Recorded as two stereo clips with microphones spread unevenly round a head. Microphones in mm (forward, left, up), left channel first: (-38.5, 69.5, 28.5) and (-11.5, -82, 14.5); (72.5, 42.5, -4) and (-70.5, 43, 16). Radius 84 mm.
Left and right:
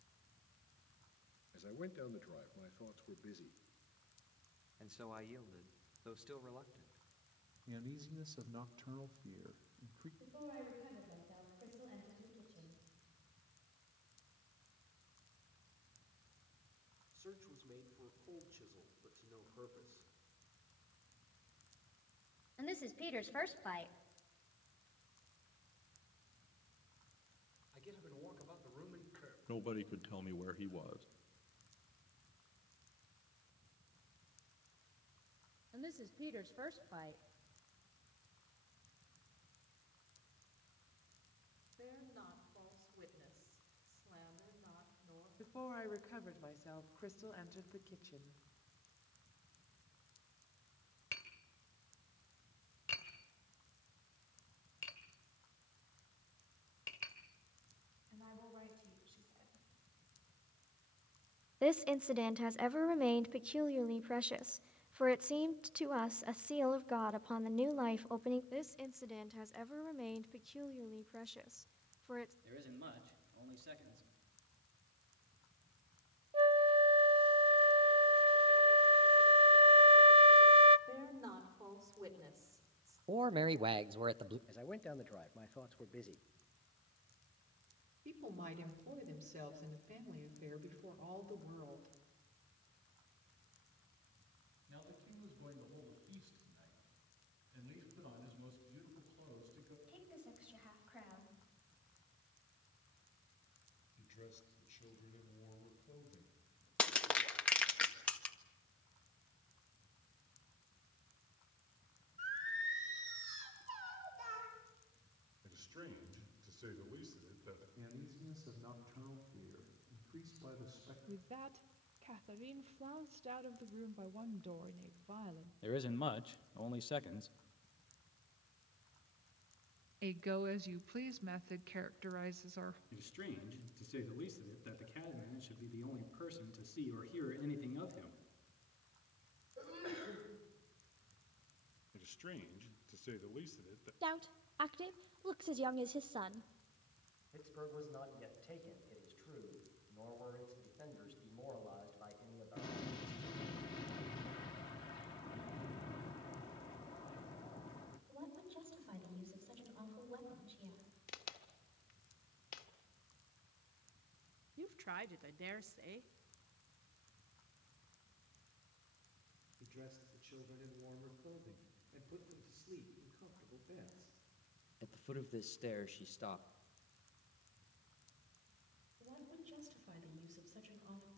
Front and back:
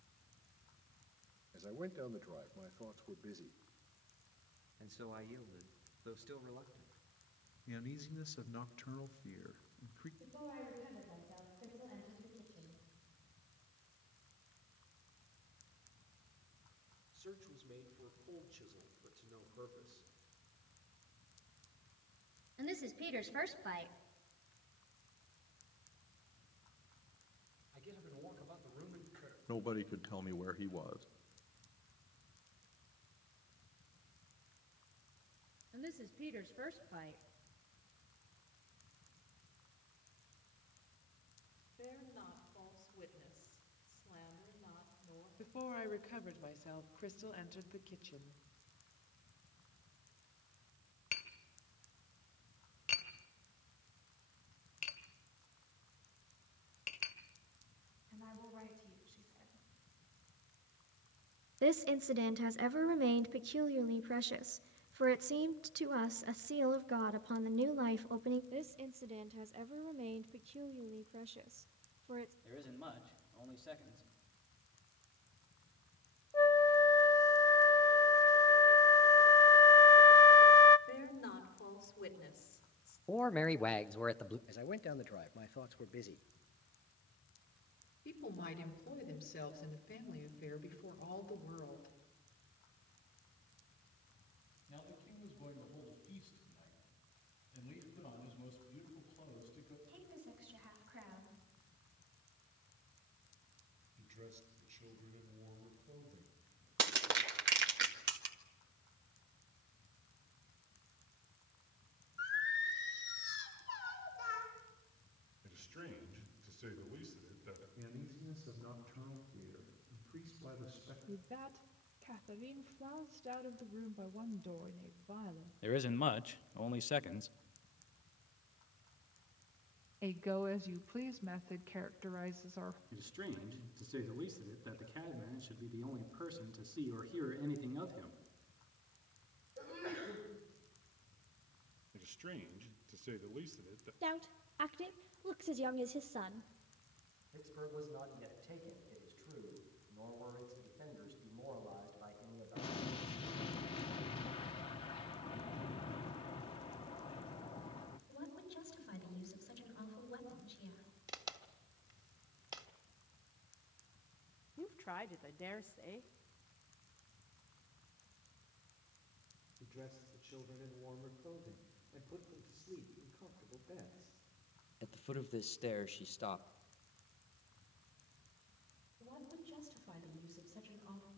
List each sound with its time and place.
1.5 s a man speaking: 110° left, 1.1 m
4.8 s a man speaking: 165° right, 1.5 m
7.7 s a man speaking: 15° right, 1.1 m
10.2 s a woman speaking: 130° right, 7 m
17.1 s a man speaking: 155° right, 4 m
22.6 s a woman speaking: straight behind, 1.9 m
27.7 s a man speaking: 165° right, 5.5 m
29.5 s a man speaking: 50° left, 0.9 m
35.7 s a woman speaking: 140° right, 0.8 m
41.8 s a woman speaking: 50° right, 5 m
45.4 s a woman speaking: 25° left, 1.6 m
51.1 s tapping: 30° left, 1.8 m
58.1 s a woman speaking: 140° right, 6 m
61.6 s a woman speaking: 165° right, 0.6 m
68.5 s a woman speaking: 160° right, 0.5 m
72.4 s a man speaking: 95° right, 2.5 m
76.3 s a flute: 55° right, 0.7 m
80.9 s a woman speaking: 10° right, 3.5 m
83.1 s a man speaking: 70° right, 0.6 m
84.5 s a man speaking: 15° left, 0.6 m
88.0 s a woman speaking: 30° right, 3.5 m
94.7 s a man speaking: 60° right, 9 m
99.9 s a woman speaking: 165° right, 7.5 m
104.0 s a man speaking: 145° left, 7.5 m
106.8 s crushing: 175° right, 1.7 m
112.2 s singing: 25° right, 6.5 m
115.4 s a man speaking: 145° right, 5.5 m
117.8 s a man speaking: 145° right, 4 m
121.1 s a woman speaking: 125° right, 1.1 m
125.6 s a man speaking: 40° left, 0.6 m
130.0 s a woman speaking: 100° right, 0.8 m
132.9 s a man speaking: 120° left, 2.5 m
139.6 s a sneeze: 135° right, 7 m
141.9 s a man speaking: 145° left, 1.1 m
144.0 s a woman speaking: 125° right, 0.6 m
147.3 s a man speaking: straight behind, 8.5 m
152.6 s an explosion: 50° left, 0.9 m
158.1 s a woman speaking: 20° right, 7.5 m
161.1 s a crack: 125° left, 1.7 m
164.6 s a woman speaking: 75° right, 0.7 m
169.6 s a man speaking: 105° right, 3 m
174.8 s a man speaking: 45° left, 0.8 m
179.0 s a woman speaking: 120° right, 6.5 m